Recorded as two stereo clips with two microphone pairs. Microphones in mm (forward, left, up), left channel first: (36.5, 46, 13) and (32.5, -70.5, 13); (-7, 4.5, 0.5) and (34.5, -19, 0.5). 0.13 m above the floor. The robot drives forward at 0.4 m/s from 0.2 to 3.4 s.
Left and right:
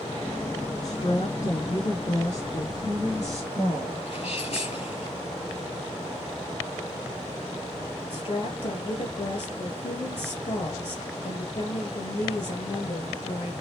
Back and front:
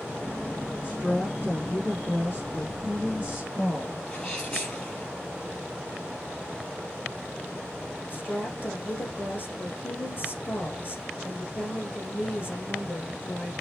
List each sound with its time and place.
0.8 s a woman speaking: 95° left, 3.5 m; by 4.0 s 115° left, 4 m
4.1 s a sneeze: 90° left, 3.5 m
8.1 s a woman speaking: 110° left, 2.5 m